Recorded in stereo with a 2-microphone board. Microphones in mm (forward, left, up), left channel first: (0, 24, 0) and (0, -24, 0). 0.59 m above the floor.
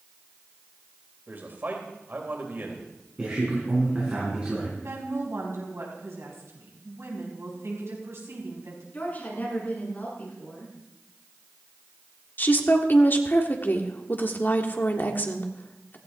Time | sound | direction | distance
1.3 | a man speaking | 45° right (ahead or behind) | 3.5 m
3.2 | a man speaking | 25° right (ahead or behind) | 6 m
4.8 | a woman speaking | 70° right (ahead or behind) | 5 m
8.9 | a woman speaking | 35° left (ahead or behind) | 7 m
12.4 | a woman speaking | 45° left (ahead or behind) | 1.6 m